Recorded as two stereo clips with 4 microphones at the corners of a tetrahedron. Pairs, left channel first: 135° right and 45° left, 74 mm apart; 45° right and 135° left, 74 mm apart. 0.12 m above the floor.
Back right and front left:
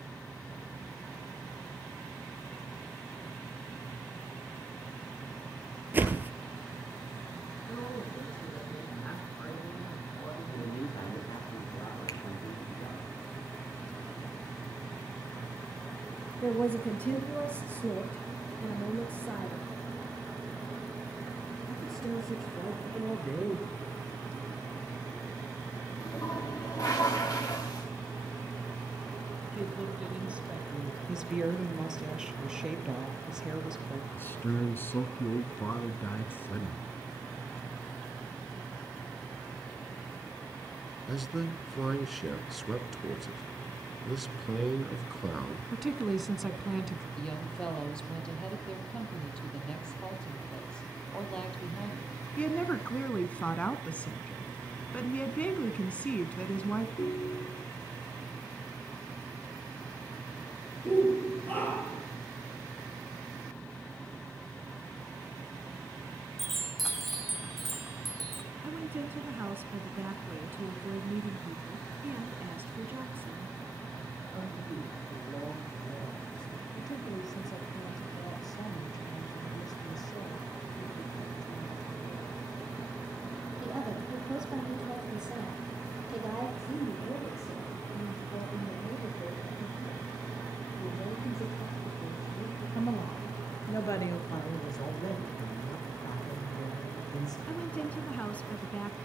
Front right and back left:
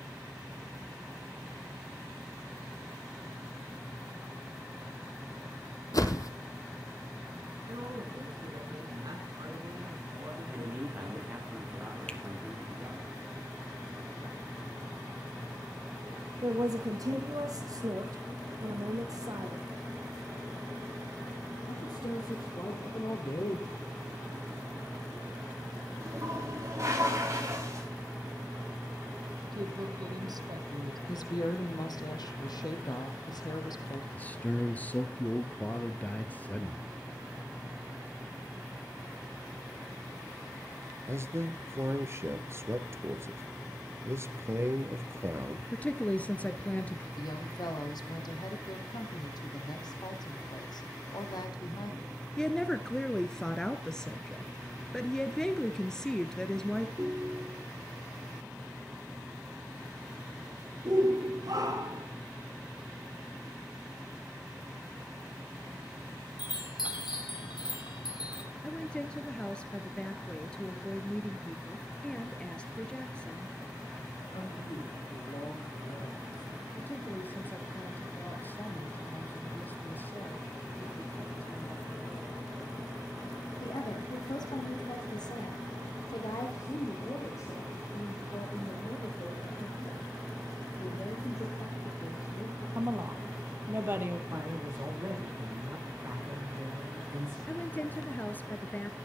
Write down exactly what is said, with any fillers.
There was a continuous snort and a moment's silence. I could stare at such flight fucking all day. Kid looked at him spectacled. His beard and mustache were shaved off. His hair was cold. Stern, sulky old father died suddenly. As the flying ship swept towards it, this plane of cloud, particularly since I planted, the young fellows went ahead of their company to the next halting place, or lagged behind. He had never clearly thought out the subject, but he had vaguely conceived that his wife... Ooh, ah. I went into the house by the back way to avoid meeting people and asked for Jackson. Particularly since I planned to go out summer to come from the east and south. The other, your first time you felt in sand. The guy who you did it so, means that in the neighborhood and the place. The Americans are practically to come along. Nobody in fire was already coming up, back and forth. I went into the house by the back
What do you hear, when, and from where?
5.9 s a whoosh: 15° right, 1.9 m
7.7 s a woman speaking: 155° left, 8.5 m
10.5 s a man speaking: 160° right, 9 m
12.1 s a finger snap: 115° right, 2.5 m
16.4 s a woman speaking: 155° left, 2.5 m
21.7 s a man speaking: 50° right, 3 m
26.0 s a toilet flushing: 175° right, 6.5 m
29.5 s a woman speaking: 120° left, 3.5 m
31.1 s a woman speaking: 35° right, 3 m
34.1 s a man speaking: 95° right, 1.3 m
41.1 s a man speaking: 135° left, 1.7 m
45.7 s a woman speaking: 45° right, 1.3 m
47.2 s a woman speaking: 55° right, 4 m
52.4 s a woman speaking: 110° right, 1.1 m
57.0 s a ringtone: 165° right, 2.5 m
60.9 s a shout: 160° left, 3.5 m
66.4 s a chime: 45° right, 3 m
68.6 s a woman speaking: 20° left, 1.9 m
74.3 s a man speaking: 55° right, 8.5 m
76.8 s a woman speaking: 110° right, 4 m
83.6 s a woman speaking: 35° right, 6.5 m
86.6 s a woman speaking: 85° right, 4 m
92.8 s a woman speaking: 170° right, 2 m
94.3 s a man speaking: 165° right, 9.5 m
97.5 s a woman speaking: 80° right, 1.2 m